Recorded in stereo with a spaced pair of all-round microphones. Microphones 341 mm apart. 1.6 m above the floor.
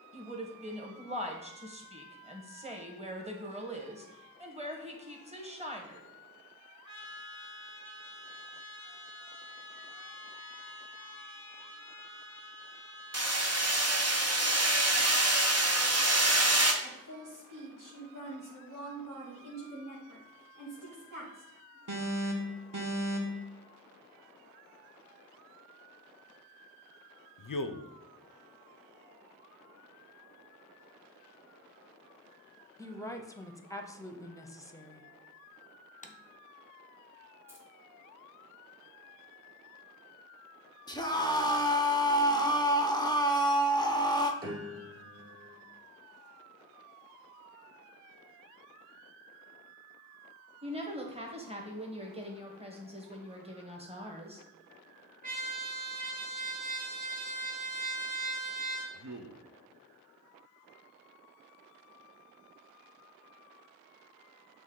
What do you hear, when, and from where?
0.1 s a woman speaking: 20° right (ahead or behind), 1.1 m
6.8 s a trumpet: 35° left (ahead or behind), 1.3 m
13.1 s hammering: 45° right (ahead or behind), 0.8 m
16.8 s a woman speaking: 65° right (ahead or behind), 1.7 m
21.9 s an alarm: 60° right (ahead or behind), 1.4 m
27.4 s a man speaking: 65° left (ahead or behind), 0.5 m
32.8 s a woman speaking: 10° left (ahead or behind), 0.6 m
36.0 s typing on a keyboard: 20° left (ahead or behind), 0.6 m
37.5 s keys jangling: 5° right (ahead or behind), 1.2 m
40.9 s a scream: 10° left (ahead or behind), 0.9 m
44.4 s a piano: 40° right (ahead or behind), 2 m
50.6 s a woman speaking: 15° right (ahead or behind), 1.0 m
55.2 s a trumpet: 25° right (ahead or behind), 1.4 m
58.9 s a man speaking: 65° right (ahead or behind), 0.5 m